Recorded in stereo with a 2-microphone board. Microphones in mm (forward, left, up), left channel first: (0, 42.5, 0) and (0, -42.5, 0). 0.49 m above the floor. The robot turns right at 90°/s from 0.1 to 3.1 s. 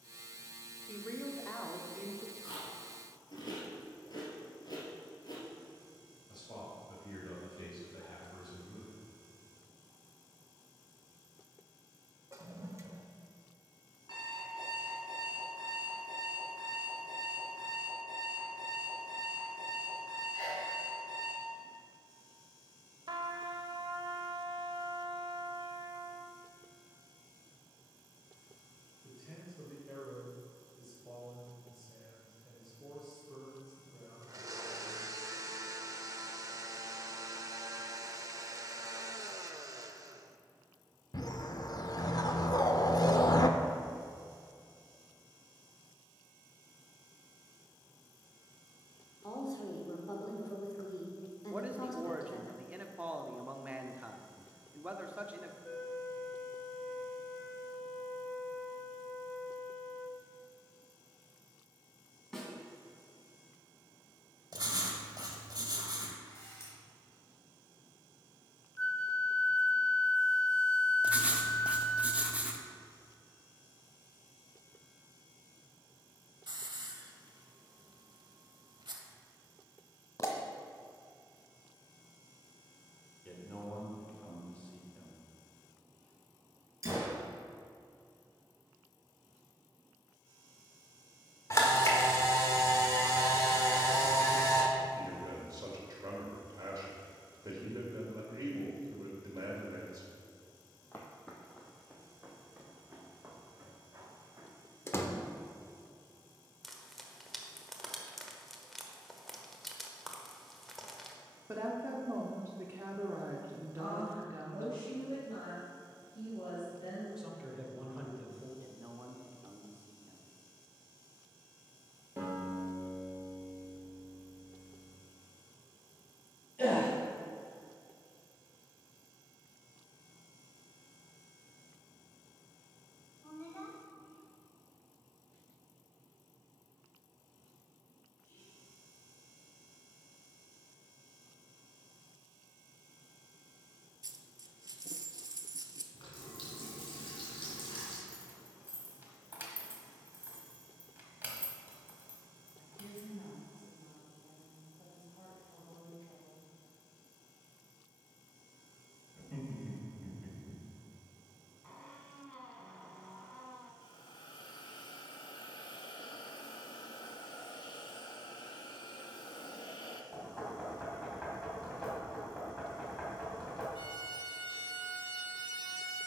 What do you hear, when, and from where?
0.9 s a woman speaking: 25° left (ahead or behind), 1.0 m; by 2.3 s 15° right (ahead or behind), 1.0 m
2.4 s chewing: 60° left (ahead or behind), 2 m; by 5.5 s 50° left (ahead or behind), 2 m
6.3 s a man speaking: 65° left (ahead or behind), 3 m
12.3 s a toilet flushing: 40° right (ahead or behind), 0.7 m
14.1 s an alarm clock: 55° left (ahead or behind), 3 m
20.3 s a sneeze: 50° left (ahead or behind), 4 m
23.1 s a trumpet: 65° right (ahead or behind), 0.8 m
29.0 s a man speaking: 5° left (ahead or behind), 1.8 m
34.2 s a blender: 40° right (ahead or behind), 0.5 m
41.1 s a whoosh: 50° left (ahead or behind), 0.6 m
49.2 s a woman speaking: 45° left (ahead or behind), 1.5 m
51.5 s a man speaking: 20° right (ahead or behind), 0.7 m
55.6 s a flute: 15° left (ahead or behind), 1.5 m
62.3 s a snare drum: 5° left (ahead or behind), 2.5 m
64.5 s writing: 50° right (ahead or behind), 1.8 m
66.3 s a camera shutter: 30° left (ahead or behind), 3 m
68.8 s a flute: 15° left (ahead or behind), 0.5 m
71.0 s writing: 15° right (ahead or behind), 0.9 m
76.5 s a hiss: 60° right (ahead or behind), 1.1 m
80.2 s a pop: 35° left (ahead or behind), 1.2 m
83.2 s a man speaking: 15° left (ahead or behind), 1.9 m
86.8 s a gunshot: 40° right (ahead or behind), 4 m
91.5 s a camera shutter: 35° left (ahead or behind), 1.7 m
95.0 s a man speaking: 45° right (ahead or behind), 1.8 m
100.9 s footsteps: 20° left (ahead or behind), 1.3 m; by 104.5 s 30° right (ahead or behind), 3.5 m
104.9 s a door slam: 30° left (ahead or behind), 0.9 m
106.6 s frying: centre (ahead or behind), 1.1 m
111.5 s a woman speaking: 30° right (ahead or behind), 0.9 m
113.8 s a woman speaking: 60° left (ahead or behind), 3 m
117.2 s a man speaking: 10° right (ahead or behind), 1.9 m
118.6 s a man speaking: 30° right (ahead or behind), 1.1 m
122.2 s a guitar: 25° right (ahead or behind), 3.5 m
126.6 s a gasp: 20° left (ahead or behind), 3.5 m
133.2 s a woman speaking: 30° left (ahead or behind), 2 m
138.2 s whispering: 30° left (ahead or behind), 3 m
144.0 s a dropped coin: 50° right (ahead or behind), 0.7 m
145.9 s a running tap: 75° left (ahead or behind), 3 m
148.1 s keys jangling: 25° right (ahead or behind), 1.7 m
152.6 s a woman speaking: 60° left (ahead or behind), 3 m
159.2 s laughter: 5° right (ahead or behind), 3 m
161.6 s a squeak: 15° left (ahead or behind), 1.3 m
163.8 s a hiss: 70° left (ahead or behind), 0.8 m
170.1 s knocking: 10° left (ahead or behind), 3 m
173.8 s a violin: 85° left, 2 m